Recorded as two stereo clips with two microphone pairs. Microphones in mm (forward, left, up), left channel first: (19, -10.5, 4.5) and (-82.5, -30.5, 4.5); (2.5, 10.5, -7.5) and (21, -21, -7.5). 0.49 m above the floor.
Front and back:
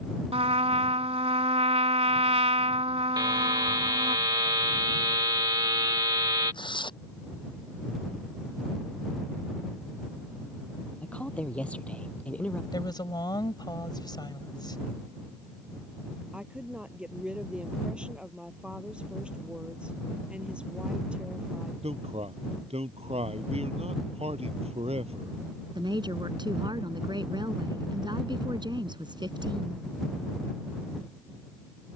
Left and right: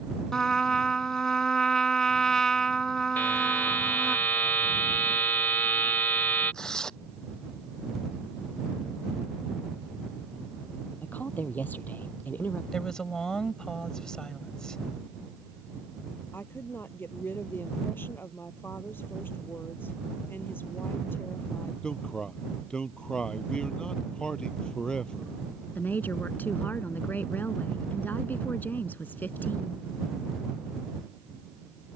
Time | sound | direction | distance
0.3 | a trumpet | 165° right | ?
3.2 | a buzzer | 145° left | ?
6.5 | tearing paper | 50° left | ?
11.0 | a woman speaking | 90° left | ?
12.7 | a woman speaking | 55° left | ?
16.3 | a woman speaking | 110° left | ?
21.8 | a man speaking | 175° right | ?
25.8 | a woman speaking | 150° left | ?